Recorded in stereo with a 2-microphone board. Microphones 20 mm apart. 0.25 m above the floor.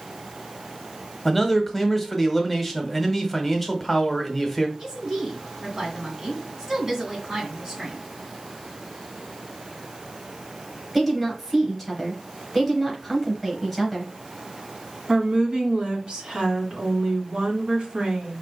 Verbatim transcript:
Another clamors for the elimination of enemy financial power in the affair. Yes, indeed, replied the monkey, still busily climbing the string. They did not see each other. They did not contemplate each other. Our moving lips had only one refrain.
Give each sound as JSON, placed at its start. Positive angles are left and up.
{"t": 1.2, "sound": "a man speaking", "side_deg": 5, "distance_m": 1.3}
{"t": 4.8, "sound": "a woman speaking", "side_deg": -35, "distance_m": 3.5}
{"t": 10.9, "sound": "a woman speaking", "side_deg": -5, "distance_m": 3.0}
{"t": 15.1, "sound": "a woman speaking", "side_deg": -55, "distance_m": 1.9}